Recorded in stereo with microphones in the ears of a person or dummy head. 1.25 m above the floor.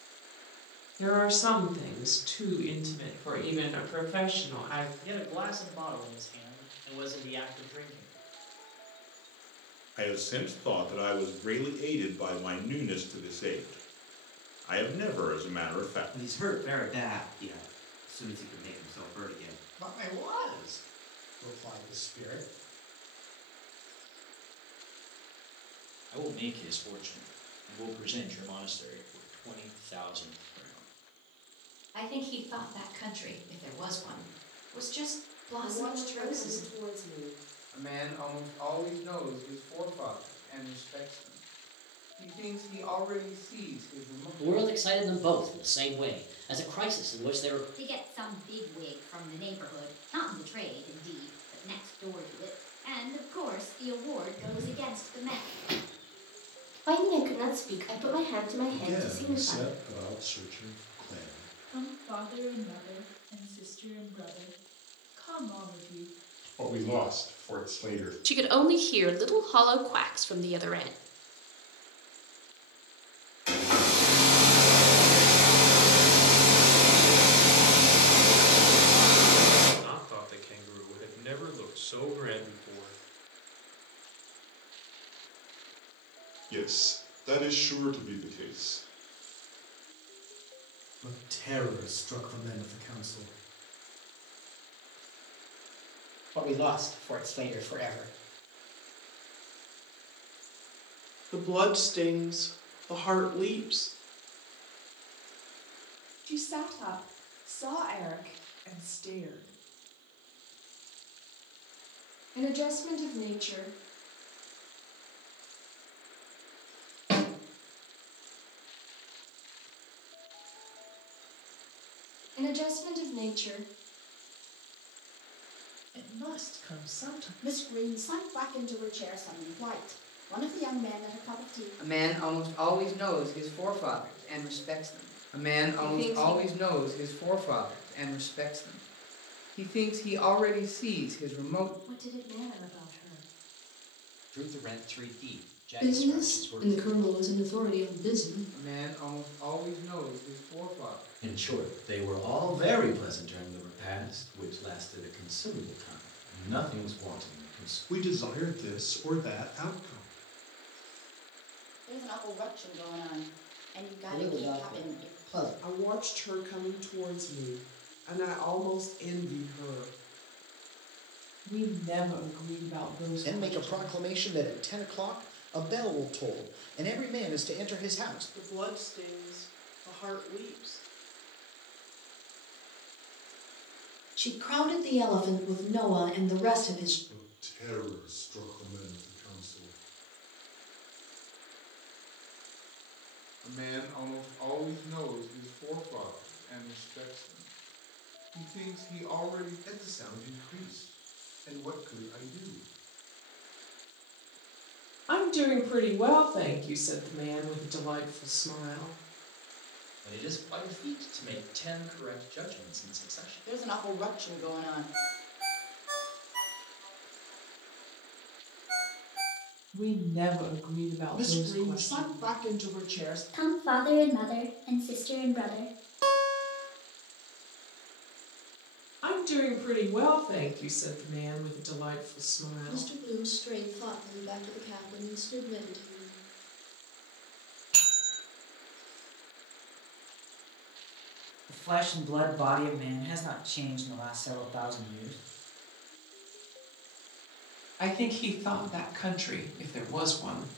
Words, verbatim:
There are some things too intimate for even a professional. I He had a glass and bottle in his hand and was in the act of drinking. I have since thought that I was greatly aided by my newness to this age. I have never, as a matter of fact. He's hurt very bad, yeah, as soon as he can make himself hurt again. But I was, replied the spirit. I will make his fortune, and will present your monastery for twenty thousand crown. I think he thought that country, if there was one, was just blossomed roses towards me. A man almost always knows his forefathers and respects them. He thinks he already sees his remote. The world excited them both in the same way, as a crisis in which they were... To get some bigwig from the neighborhood, not in the trade, indeed, but next door to it. And, of course, the award goes against the man. Finding I could not speak, I put my hand to my head Again, to signify. Set about searching for Clan. Come, father and mother, and sister and brother. Come, all of you. What we lost, Fort Slater. She could only hear little hollow quacks from the other end. I thought the kangaroo had never looked so grand before. Yes, that is sure to be the case. But terror struck the men of the council. What we lost, Fort Slater forever. The blood stings, the heart leaps. She sat up, saw Eric, and stared. An adjustment of nature. An adjustment of nature. It must come sometime. Miss Green sank back into her chair suddenly white. One of the young men had a cup of tea. A man almost always knows his forefathers and respects them. A man almost always knows his forefathers and respects them. He thinks he already sees his remote... What did it matter about her? Through the rent three deep. Business, and the colonel was an authority on business. A man almost always knows his forefathers. In short, they were all very pleasant during the repast, which lasted a considerable time. Nothing was wanting. We desired this or that outcome. There's an awful ruction going on, and you've got to keep having it. I watched her coming towards me, and I almost envied her. We never agreed about those. Then make a proclamation that at ten o'clock a bell will toll, and every man is to enter his house. The blood stings, the heart leaps. She crowded the elephant with Noah and the rest of his... The terror struck the men of the council. A man almost always knows his forefathers and respects them. He thinks he already... And the sound increased. And what could I do? I'm doing pretty well, thank you, said the man with a delightful smile. And it is quite a feat to make ten correct judgments in succession. There's an awful ruction going on. We never agreed about Miss those Green questions. Sank back into her chairs. Come, father and mother, and sister and brother. I'm doing pretty well, thank you, said the man with a delightful smile. Mister Bloom strayed thoughtfully back to the cabin and stood meditating. The flesh and blood body of man has not changed in the last several thousand years. I think he thought that country, if there was one,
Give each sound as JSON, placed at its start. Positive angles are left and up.
{"t": 1.0, "sound": "a woman speaking", "side_deg": 70, "distance_m": 1.2}
{"t": 5.0, "sound": "a man speaking", "side_deg": -20, "distance_m": 1.1}
{"t": 10.0, "sound": "a man speaking", "side_deg": 55, "distance_m": 0.6}
{"t": 16.1, "sound": "a man speaking", "side_deg": 75, "distance_m": 1.3}
{"t": 19.8, "sound": "a man speaking", "side_deg": -35, "distance_m": 2.0}
{"t": 26.1, "sound": "a man speaking", "side_deg": -30, "distance_m": 0.8}
{"t": 31.9, "sound": "a woman speaking", "side_deg": -25, "distance_m": 1.5}
{"t": 35.6, "sound": "a woman speaking", "side_deg": 55, "distance_m": 1.7}
{"t": 37.7, "sound": "a man speaking", "side_deg": 10, "distance_m": 1.4}
{"t": 44.4, "sound": "a man speaking", "side_deg": -35, "distance_m": 0.7}
{"t": 47.8, "sound": "a woman speaking", "side_deg": -15, "distance_m": 2.0}
{"t": 54.4, "sound": "footsteps", "side_deg": 15, "distance_m": 1.3}
{"t": 56.9, "sound": "a woman speaking", "side_deg": -10, "distance_m": 1.4}
{"t": 58.7, "sound": "a man speaking", "side_deg": -20, "distance_m": 2.0}
{"t": 61.7, "sound": "a woman speaking", "side_deg": -25, "distance_m": 1.9}
{"t": 66.6, "sound": "a man speaking", "side_deg": 10, "distance_m": 1.5}
{"t": 68.2, "sound": "a woman speaking", "side_deg": -65, "distance_m": 0.5}
{"t": 73.5, "sound": "a hair dryer", "side_deg": 55, "distance_m": 1.7}
{"t": 79.8, "sound": "a man speaking", "side_deg": -60, "distance_m": 0.8}
{"t": 86.5, "sound": "a man speaking", "side_deg": -35, "distance_m": 1.4}
{"t": 91.0, "sound": "a man speaking", "side_deg": -40, "distance_m": 1.8}
{"t": 96.3, "sound": "a man speaking", "side_deg": -35, "distance_m": 1.6}
{"t": 101.3, "sound": "a woman speaking", "side_deg": 0, "distance_m": 1.0}
{"t": 106.3, "sound": "a woman speaking", "side_deg": -10, "distance_m": 1.7}
{"t": 112.3, "sound": "a woman speaking", "side_deg": 35, "distance_m": 0.9}
{"t": 117.1, "sound": "a snare drum", "side_deg": -45, "distance_m": 1.9}
{"t": 122.4, "sound": "a woman speaking", "side_deg": -25, "distance_m": 1.7}
{"t": 125.9, "sound": "a woman speaking", "side_deg": -5, "distance_m": 2.0}
{"t": 127.4, "sound": "a woman speaking", "side_deg": 40, "distance_m": 1.0}
{"t": 131.8, "sound": "a man speaking", "side_deg": 0, "distance_m": 1.0}
{"t": 135.3, "sound": "a man speaking", "side_deg": 40, "distance_m": 0.5}
{"t": 141.9, "sound": "a woman speaking", "side_deg": 60, "distance_m": 1.1}
{"t": 144.3, "sound": "a man speaking", "side_deg": -35, "distance_m": 1.9}
{"t": 145.8, "sound": "a woman speaking", "side_deg": 70, "distance_m": 1.1}
{"t": 148.5, "sound": "a man speaking", "side_deg": -45, "distance_m": 1.8}
{"t": 151.2, "sound": "a man speaking", "side_deg": -25, "distance_m": 2.0}
{"t": 157.9, "sound": "a man speaking", "side_deg": 20, "distance_m": 0.7}
{"t": 161.9, "sound": "a woman speaking", "side_deg": 0, "distance_m": 1.2}
{"t": 164.1, "sound": "a man speaking", "side_deg": -20, "distance_m": 1.8}
{"t": 165.6, "sound": "a woman speaking", "side_deg": 45, "distance_m": 0.7}
{"t": 171.4, "sound": "a woman speaking", "side_deg": -25, "distance_m": 1.9}
{"t": 173.2, "sound": "a man speaking", "side_deg": -30, "distance_m": 0.5}
{"t": 178.3, "sound": "a woman speaking", "side_deg": -10, "distance_m": 1.3}
{"t": 184.2, "sound": "a woman speaking", "side_deg": 40, "distance_m": 1.0}
{"t": 187.1, "sound": "a man speaking", "side_deg": 30, "distance_m": 0.9}
{"t": 193.4, "sound": "a man speaking", "side_deg": -40, "distance_m": 1.7}
{"t": 199.7, "sound": "a man speaking", "side_deg": 10, "distance_m": 1.6}
{"t": 205.1, "sound": "a woman speaking", "side_deg": 15, "distance_m": 0.6}
{"t": 210.0, "sound": "a man speaking", "side_deg": -25, "distance_m": 1.5}
{"t": 213.5, "sound": "a woman speaking", "side_deg": 65, "distance_m": 0.8}
{"t": 214.9, "sound": "a ringtone", "side_deg": -15, "distance_m": 1.1}
{"t": 219.7, "sound": "a woman speaking", "side_deg": -35, "distance_m": 1.8}
{"t": 221.1, "sound": "a woman speaking", "side_deg": -40, "distance_m": 1.9}
{"t": 223.3, "sound": "a woman speaking", "side_deg": 25, "distance_m": 0.9}
{"t": 226.0, "sound": "a guitar", "side_deg": -50, "distance_m": 0.6}
{"t": 229.0, "sound": "a woman speaking", "side_deg": 65, "distance_m": 0.8}
{"t": 232.7, "sound": "a woman speaking", "side_deg": 60, "distance_m": 1.0}
{"t": 237.7, "sound": "a bell", "side_deg": -80, "distance_m": 0.7}
{"t": 241.5, "sound": "a man speaking", "side_deg": -30, "distance_m": 0.8}
{"t": 247.8, "sound": "a woman speaking", "side_deg": 25, "distance_m": 1.2}